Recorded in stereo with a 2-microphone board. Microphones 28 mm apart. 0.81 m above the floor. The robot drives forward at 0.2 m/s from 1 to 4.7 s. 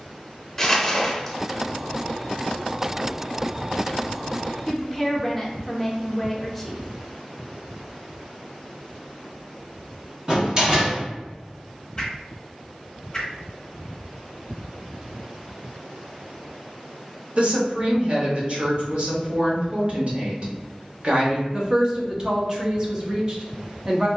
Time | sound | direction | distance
0.6 | crumpling | 10° left (ahead or behind) | 0.6 m
4.7 | a woman speaking | 10° left (ahead or behind) | 0.5 m
10.3 | a door slam | 30° right (ahead or behind) | 1.0 m
12.0 | a whoosh | 20° left (ahead or behind) | 1.1 m
17.4 | a woman speaking | 45° right (ahead or behind) | 1.1 m
21.5 | a woman speaking | 30° right (ahead or behind) | 0.8 m